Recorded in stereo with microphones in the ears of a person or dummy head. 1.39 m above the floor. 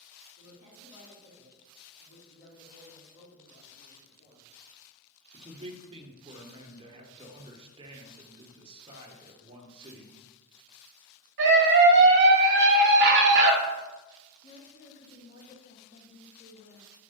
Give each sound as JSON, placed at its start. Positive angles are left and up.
{"t": 0.4, "sound": "a woman speaking", "side_deg": 80, "distance_m": 3.5}
{"t": 5.3, "sound": "a man speaking", "side_deg": -30, "distance_m": 1.1}
{"t": 11.4, "sound": "a scream", "side_deg": -65, "distance_m": 1.1}
{"t": 14.4, "sound": "a woman speaking", "side_deg": 50, "distance_m": 1.2}